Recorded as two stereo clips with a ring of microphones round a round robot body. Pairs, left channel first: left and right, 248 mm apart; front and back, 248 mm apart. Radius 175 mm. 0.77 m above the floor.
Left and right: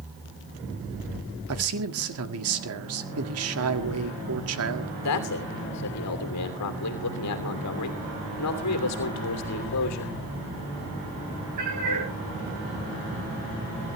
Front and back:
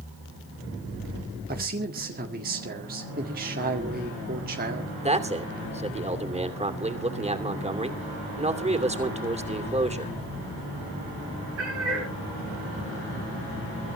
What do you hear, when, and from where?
1.5 s a man speaking: 120° right, 1.8 m
5.0 s a man speaking: 115° left, 3 m
11.6 s a cat meowing: 125° right, 8.5 m